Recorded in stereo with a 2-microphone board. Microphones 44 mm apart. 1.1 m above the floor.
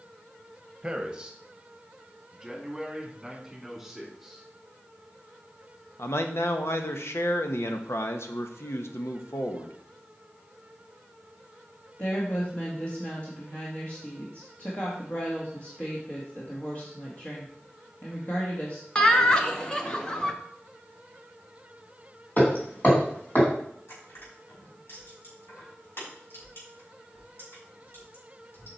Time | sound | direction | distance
0.8 | a man speaking | 20° right (ahead or behind) | 1.4 m
6.0 | a man speaking | 65° left (ahead or behind) | 1.1 m
12.0 | a woman speaking | 35° left (ahead or behind) | 1.8 m
18.9 | laughter | 20° left (ahead or behind) | 1.2 m
22.4 | hammering | 40° left (ahead or behind) | 3 m
23.9 | crushing | 55° left (ahead or behind) | 5.5 m